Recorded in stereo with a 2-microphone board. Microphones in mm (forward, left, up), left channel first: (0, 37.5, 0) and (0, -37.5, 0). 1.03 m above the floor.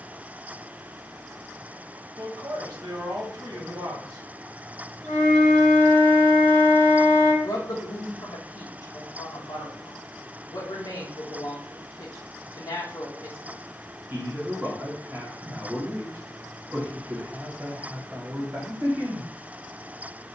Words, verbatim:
Well, of course, they are all three in the box. What was moved from a peach and from a buttermilk? What remained will belong to the kitchen, to natural history. He had arrived half an hour late, but he could have that half hour back again.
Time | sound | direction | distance
2.2 | a man speaking | 70° right (ahead or behind) | 1.5 m
5.0 | a flute | 80° right | 1.4 m
7.4 | a woman speaking | 50° left (ahead or behind) | 0.8 m
14.1 | a man speaking | 35° right (ahead or behind) | 1.4 m